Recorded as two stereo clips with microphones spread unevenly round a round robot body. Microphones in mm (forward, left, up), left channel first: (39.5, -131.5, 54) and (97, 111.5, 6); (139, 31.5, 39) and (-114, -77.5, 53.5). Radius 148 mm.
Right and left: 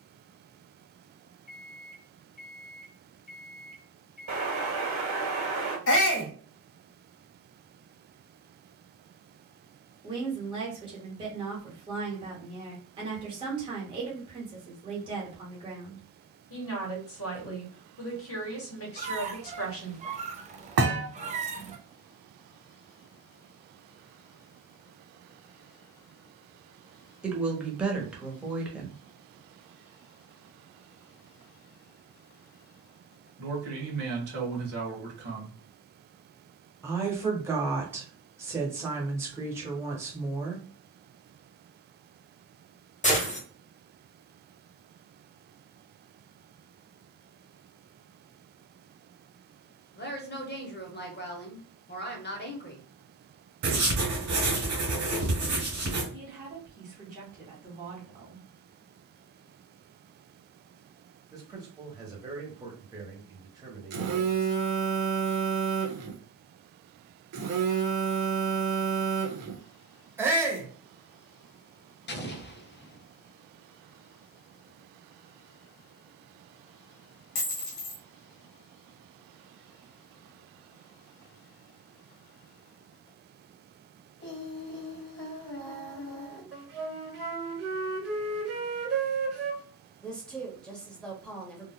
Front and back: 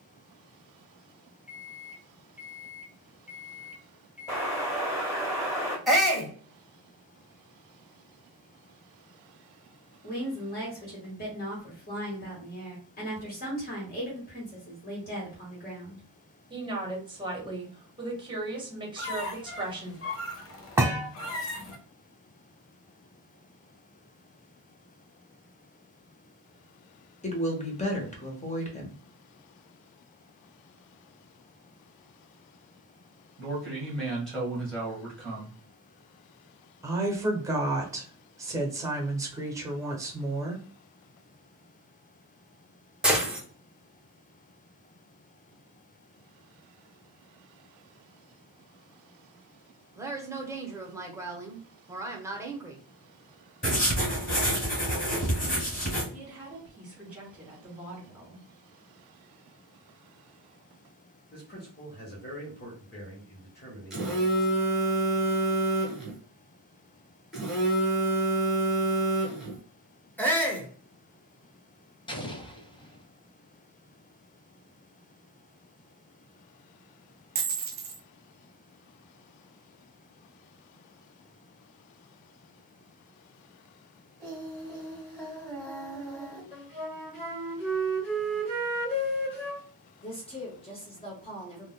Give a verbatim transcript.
Hey! Wings and legs which had been bitten off were flying about in the air, and after some time eight of the princesses lay dead upon the ground. He nodded slightly, with a curious mixture of expression. It will be better to avoid him. Nor could any man tell when his hour would come. I forgot, said Simon Screecher once more. There is no danger of my growling, for I am not angry. He had had a piece rejected at the vaudeville. This principle has a very important bearing in determining... Hey! This too, just as though Paul never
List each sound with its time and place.
1.5 s a microwave: 65° right, 0.7 m
4.3 s an explosion: 105° left, 1.8 m
5.9 s a shout: 65° right, 1.7 m
10.0 s a woman speaking: 40° left, 1.4 m
16.5 s a woman speaking: 85° right, 1.5 m
19.0 s a squeak: 35° left, 0.8 m
20.8 s a thud: 120° left, 0.8 m
27.2 s a woman speaking: 20° left, 0.9 m
33.4 s a man speaking: 110° left, 1.6 m
36.8 s a woman speaking: 130° left, 0.9 m
43.0 s a gunshot: 65° right, 1.0 m
50.0 s a woman speaking: 80° right, 0.9 m
53.6 s writing: 85° left, 2 m
56.1 s a woman speaking: 115° left, 2.0 m
61.3 s a man speaking: 25° left, 1.1 m
63.9 s a phone buzzing: 115° left, 1.1 m
70.2 s a shout: 85° left, 0.8 m
72.1 s an explosion: 50° right, 0.6 m
77.3 s a dropped coin: 100° right, 1.1 m
84.2 s singing: 55° right, 1.8 m
86.5 s a flute: 85° left, 2 m
90.0 s a woman speaking: 5° left, 1.2 m